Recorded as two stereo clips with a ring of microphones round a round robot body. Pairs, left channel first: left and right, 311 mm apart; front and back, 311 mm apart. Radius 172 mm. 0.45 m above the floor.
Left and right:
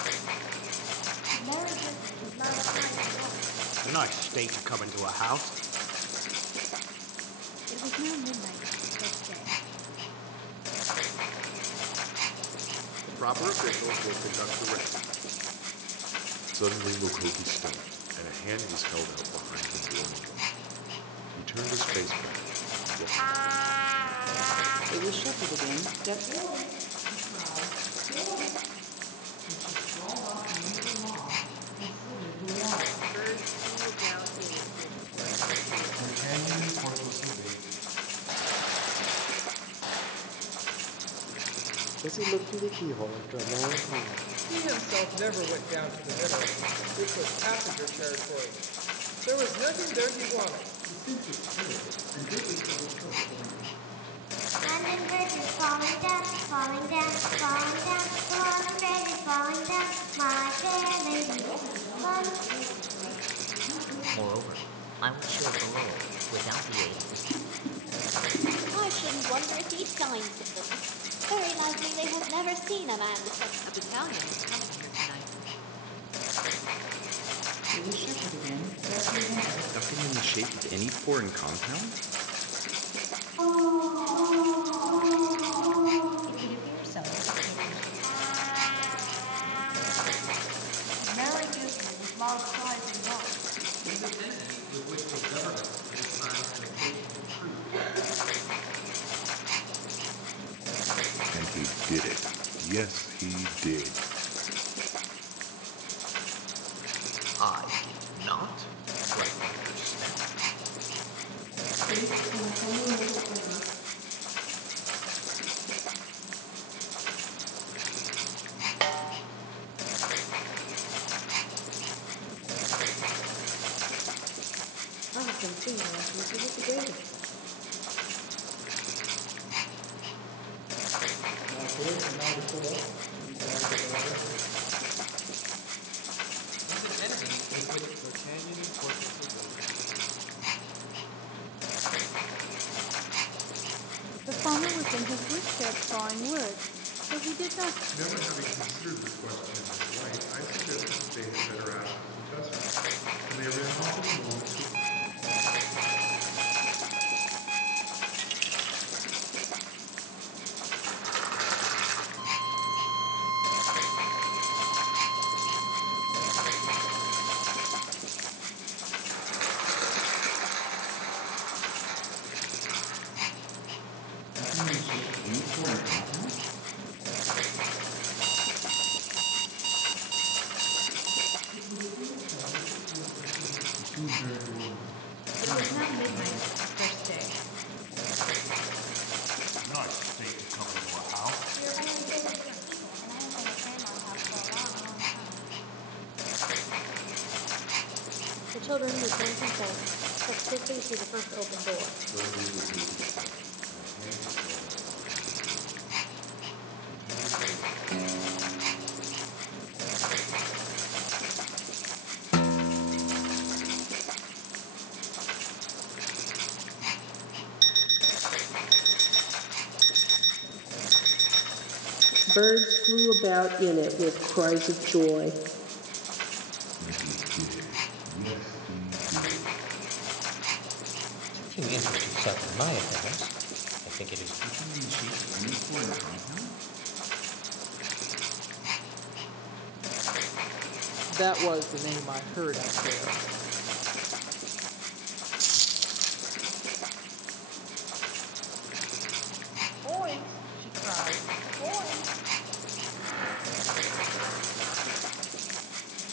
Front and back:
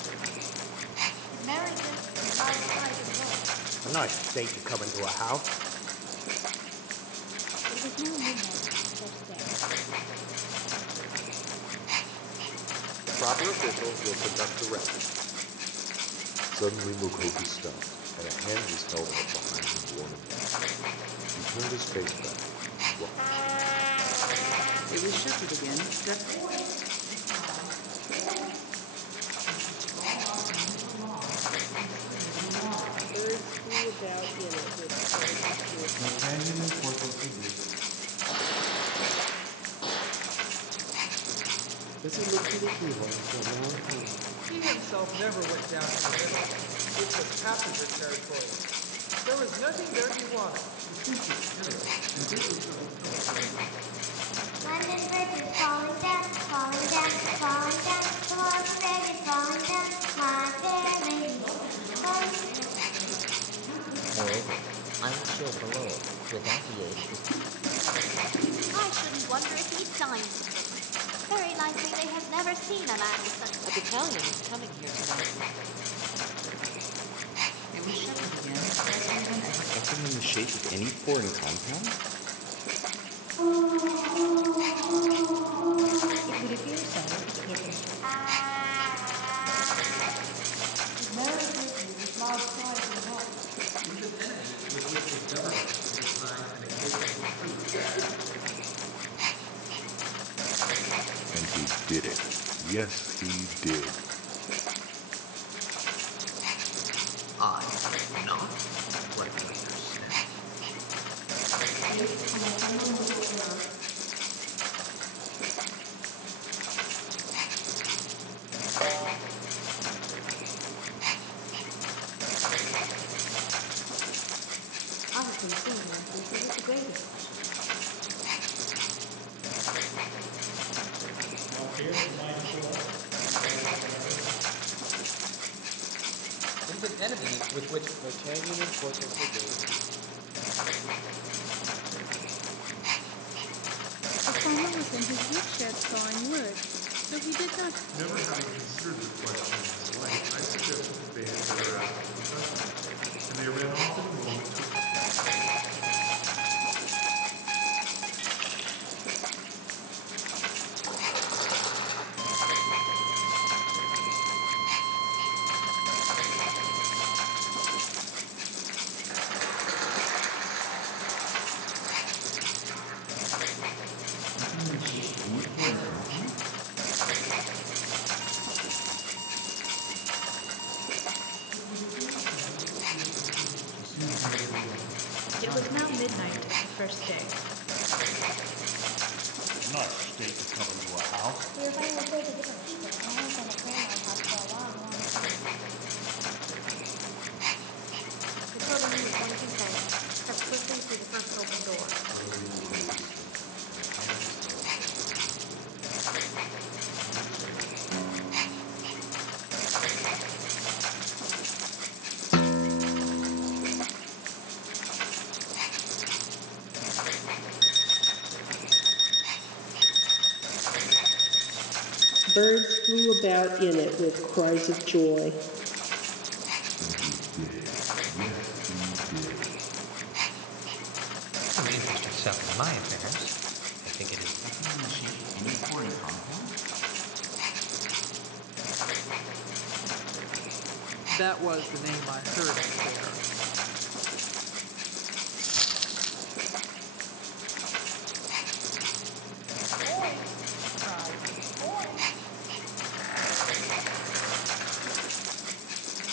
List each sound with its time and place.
1.3 s a woman speaking: 165° left, 4.5 m; by 3.4 s 125° left, 3 m
3.8 s a man speaking: 80° right, 1.2 m
7.7 s a woman speaking: 60° right, 0.9 m
13.1 s a man speaking: 85° right, 1.8 m
16.5 s a man speaking: 75° right, 1.5 m
23.2 s a trumpet: 65° right, 1.1 m
24.9 s a woman speaking: 30° right, 1.5 m
26.3 s a woman speaking: 165° left, 6.5 m
33.0 s a woman speaking: 60° left, 1.3 m
36.0 s a man speaking: 95° right, 3.5 m
38.3 s a gunshot: 75° left, 5 m
42.0 s a man speaking: 175° left, 1.9 m
44.5 s a woman speaking: 140° right, 2.5 m
50.9 s a man speaking: 145° left, 6 m
54.6 s singing: 45° right, 2 m
61.3 s a woman speaking: 25° left, 9.5 m
64.1 s a man speaking: 105° right, 1.7 m
67.3 s boiling: 25° left, 3 m
68.7 s a woman speaking: 155° right, 1.8 m
73.7 s a woman speaking: 110° left, 1.8 m
77.7 s a woman speaking: 155° right, 4.5 m
79.7 s a man speaking: 55° right, 1.4 m
83.4 s an alarm: 115° right, 5 m
86.3 s a woman speaking: 65° left, 3 m
88.0 s a trumpet: 160° left, 3.5 m
91.0 s a woman speaking: 105° right, 4 m
93.9 s a man speaking: 120° right, 8 m
97.7 s a cough: 55° right, 2 m
101.3 s a man speaking: 85° right, 0.7 m
107.4 s a man speaking: 45° right, 1.6 m
111.9 s a woman speaking: 15° left, 5.5 m
118.8 s a snare drum: 100° right, 1.1 m
125.1 s a woman speaking: 25° left, 1.5 m
131.5 s a man speaking: 165° left, 9 m
136.7 s a man speaking: 105° left, 3 m
138.0 s a man speaking: 110° left, 1.3 m
144.3 s a woman speaking: 10° right, 0.8 m
147.9 s a man speaking: 140° left, 8 m
154.7 s an alarm clock: 160° right, 2.5 m
158.2 s a dropped coin: 85° right, 3 m
160.8 s crushing: 70° right, 1.9 m
162.2 s a violin: 170° right, 0.7 m
169.1 s crushing: 125° right, 4 m
174.4 s a man speaking: 30° left, 5.5 m
178.1 s an alarm clock: 85° right, 1.1 m
181.5 s a woman speaking: 40° right, 5 m
183.7 s a man speaking: 5° left, 3.5 m
185.4 s a woman speaking: 40° left, 2 m
189.6 s a man speaking: 110° left, 3.5 m
191.6 s a woman speaking: 110° left, 4 m
198.5 s a woman speaking: 160° right, 1.9 m
202.1 s a man speaking: 10° left, 7 m
207.9 s a guitar: 145° right, 1.0 m
212.3 s a guitar: 45° left, 0.6 m
217.6 s an alarm clock: 90° right, 0.6 m
222.3 s a woman speaking: 30° right, 1.4 m
226.8 s a man speaking: 115° right, 4.5 m
231.3 s a man speaking: 160° left, 2.5 m
234.4 s a man speaking: 30° right, 4.5 m
241.1 s a woman speaking: 165° right, 1.0 m
245.4 s a dropped coin: 85° right, 0.5 m
249.8 s a woman speaking: 175° right, 3 m
252.9 s a crack: 15° right, 4.5 m